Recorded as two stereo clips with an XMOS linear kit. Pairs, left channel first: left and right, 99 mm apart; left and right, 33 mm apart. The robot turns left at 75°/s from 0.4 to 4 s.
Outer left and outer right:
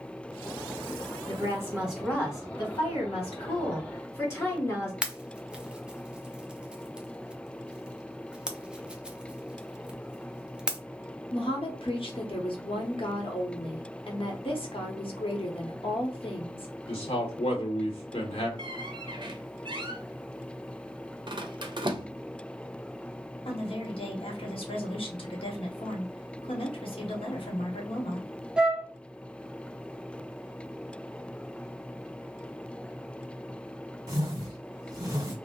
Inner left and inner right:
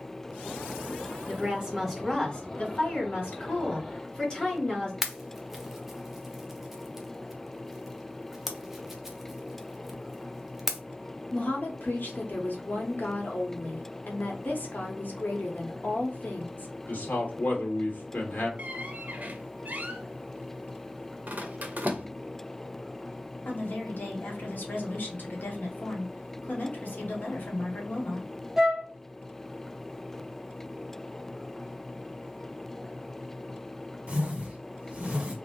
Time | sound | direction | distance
1.3 | a woman speaking | 130° right | 1.5 m
5.0 | a pop | 10° right (ahead or behind) | 0.5 m
11.3 | a woman speaking | 65° left (ahead or behind) | 0.9 m
16.9 | a man speaking | 75° left (ahead or behind) | 1.0 m
18.6 | a squeak | 50° right (ahead or behind) | 0.5 m
23.4 | a woman speaking | 65° left (ahead or behind) | 1.0 m
28.6 | a flute | 10° right (ahead or behind) | 0.6 m
34.1 | a whoosh | 35° right (ahead or behind) | 1.0 m